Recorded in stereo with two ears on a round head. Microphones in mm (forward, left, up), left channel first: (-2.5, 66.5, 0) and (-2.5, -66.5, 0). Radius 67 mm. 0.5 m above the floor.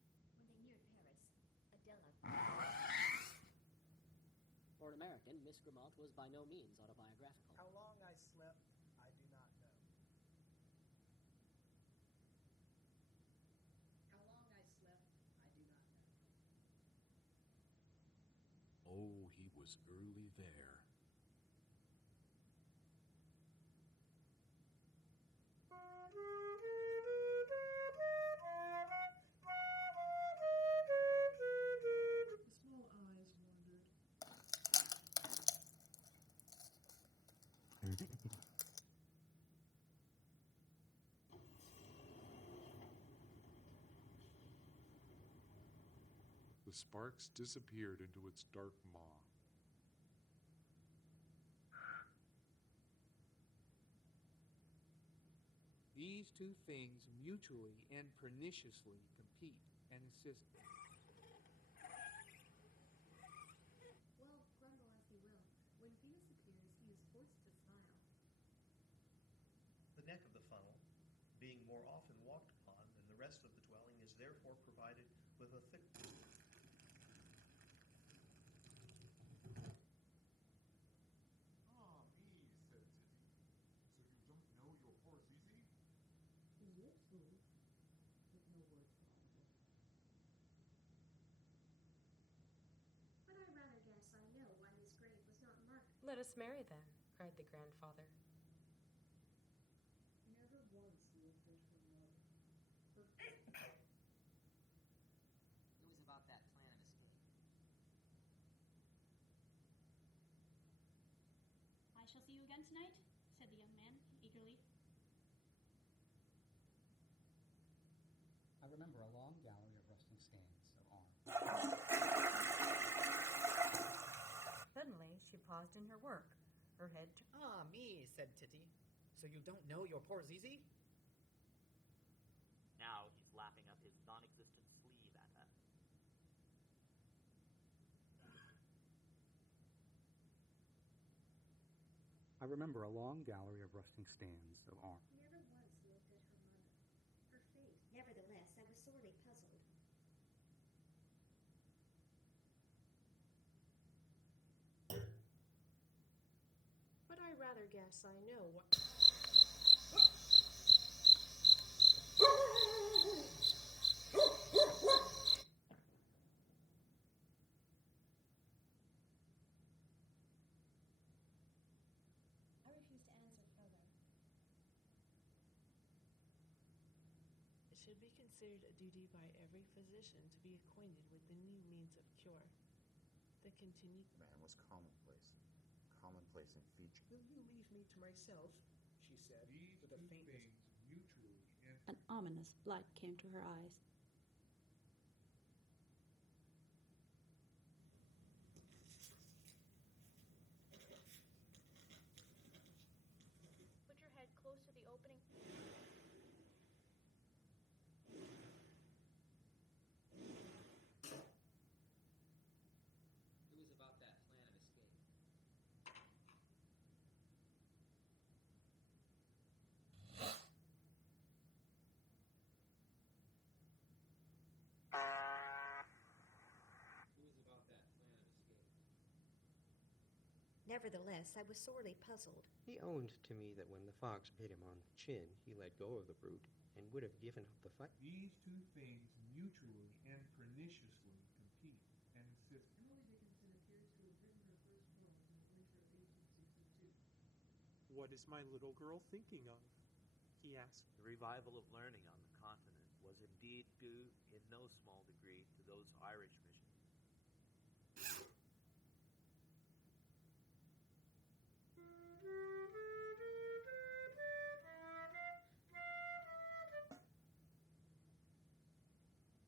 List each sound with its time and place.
0.4 s a woman speaking: 70° left (ahead or behind), 3.5 m; by 2.1 s 60° left (ahead or behind), 2.5 m
2.2 s a zipper: 70° left (ahead or behind), 4 m
4.8 s a man speaking: 30° left (ahead or behind), 0.9 m
7.5 s a man speaking: 20° left (ahead or behind), 2 m
14.1 s a man speaking: 70° right (ahead or behind), 9.5 m
18.9 s a man speaking: 35° left (ahead or behind), 0.9 m
25.7 s a flute: 25° right (ahead or behind), 1.8 m
32.5 s a woman speaking: 60° right (ahead or behind), 6 m
34.2 s chewing: 25° left (ahead or behind), 0.9 m
37.8 s breathing: 15° left (ahead or behind), 0.9 m
41.3 s a sliding door: 50° left (ahead or behind), 1.8 m
46.7 s a man speaking: centre (ahead or behind), 0.8 m
51.7 s breathing: 75° left (ahead or behind), 1.7 m
55.9 s a man speaking: 35° left (ahead or behind), 0.8 m
60.5 s a squeak: 60° left (ahead or behind), 0.6 m
64.2 s a woman speaking: 25° left (ahead or behind), 8.5 m
70.0 s a man speaking: 65° left (ahead or behind), 3 m
75.9 s crumpling: 65° right (ahead or behind), 4 m
81.7 s a man speaking: 25° right (ahead or behind), 4.5 m
86.6 s a woman speaking: 35° right (ahead or behind), 4 m
93.3 s a woman speaking: 75° right (ahead or behind), 6 m
96.0 s a woman speaking: centre (ahead or behind), 2.0 m
100.2 s a woman speaking: 50° right (ahead or behind), 8.5 m
103.2 s a sneeze: 70° left (ahead or behind), 3.5 m
105.8 s a man speaking: 25° left (ahead or behind), 3 m
112.0 s a woman speaking: 40° left (ahead or behind), 3.5 m
118.6 s a man speaking: 35° left (ahead or behind), 2.5 m
121.3 s a toilet flushing: 20° right (ahead or behind), 0.8 m
124.8 s a woman speaking: 20° right (ahead or behind), 1.9 m
127.3 s a man speaking: 50° right (ahead or behind), 1.5 m
132.8 s a man speaking: 10° right (ahead or behind), 1.4 m
138.2 s a guitar: 15° left (ahead or behind), 5.5 m
142.4 s a man speaking: 15° right (ahead or behind), 0.7 m
145.1 s a woman speaking: 80° right, 10 m
147.9 s a woman speaking: 50° left (ahead or behind), 8.5 m
154.9 s a clunk: 50° right (ahead or behind), 3.5 m
157.1 s a woman speaking: 55° left (ahead or behind), 1.6 m
158.7 s a dog barking: centre (ahead or behind), 0.8 m
165.7 s an explosion: 45° left (ahead or behind), 4.5 m
172.6 s a woman speaking: 50° right (ahead or behind), 3.5 m
177.7 s a woman speaking: 50° left (ahead or behind), 1.6 m
184.1 s a man speaking: 25° right (ahead or behind), 1.8 m
187.1 s a man speaking: 45° left (ahead or behind), 2 m
189.4 s a man speaking: 75° right (ahead or behind), 8 m
191.9 s a woman speaking: 40° right (ahead or behind), 1.1 m
197.8 s writing: 85° right, 9.5 m
203.9 s a woman speaking: 5° right (ahead or behind), 2 m
205.3 s a whoosh: 85° right, 10 m
211.0 s a door slam: 55° left (ahead or behind), 5 m
213.5 s a man speaking: 30° left (ahead or behind), 7.5 m
215.8 s dishes clattering: 50° left (ahead or behind), 3 m
219.9 s a hiss: 40° right (ahead or behind), 2 m
224.9 s a buzzer: 20° left (ahead or behind), 0.5 m
227.2 s a man speaking: 85° right, 9.5 m
230.7 s a woman speaking: 55° left (ahead or behind), 1.5 m
232.7 s a man speaking: 5° left (ahead or behind), 1.0 m
238.0 s a man speaking: 50° right (ahead or behind), 3 m
242.8 s a woman speaking: 65° right (ahead or behind), 7 m
247.9 s a woman speaking: 25° right (ahead or behind), 0.7 m
251.0 s a man speaking: 15° left (ahead or behind), 0.8 m
258.0 s a zipper: 65° right (ahead or behind), 7 m
261.8 s a flute: 85° right, 5.5 m
266.9 s a snare drum: 20° right (ahead or behind), 1.9 m